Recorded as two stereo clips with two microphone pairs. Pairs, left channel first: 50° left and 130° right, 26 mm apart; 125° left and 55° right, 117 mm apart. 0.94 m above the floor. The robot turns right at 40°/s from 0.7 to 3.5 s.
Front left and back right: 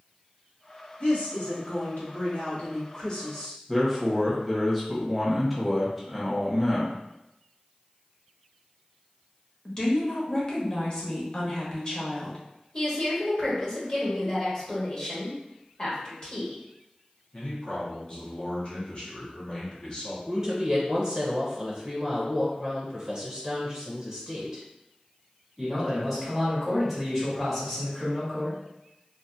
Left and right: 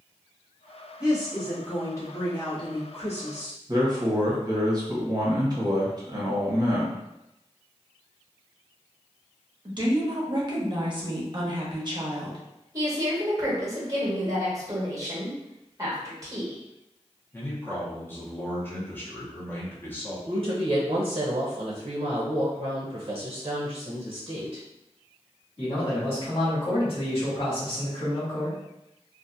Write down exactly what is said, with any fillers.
This isn't going to bring out any Christmas. Therefore, there is but one intellect in all men. Do you not recognize me, unhappy child? He is here for the purpose of giving you that explanation after tea. Many problems of large industry remain to be solved. We took it at once set off on a three-mile walk around Professor Stangerson's estate. You know that it must come out according to the usual process in the criminal court.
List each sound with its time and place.
1.0 s a woman speaking: 25° left, 1.2 m; by 3.6 s 125° left, 1.2 m
3.7 s a man speaking: 45° right, 0.8 m
9.7 s a woman speaking: 10° right, 0.8 m
12.7 s a woman speaking: 5° left, 1.1 m
17.3 s a man speaking: 65° left, 0.9 m
20.3 s a woman speaking: 70° right, 0.5 m
25.6 s a man speaking: 145° left, 1.4 m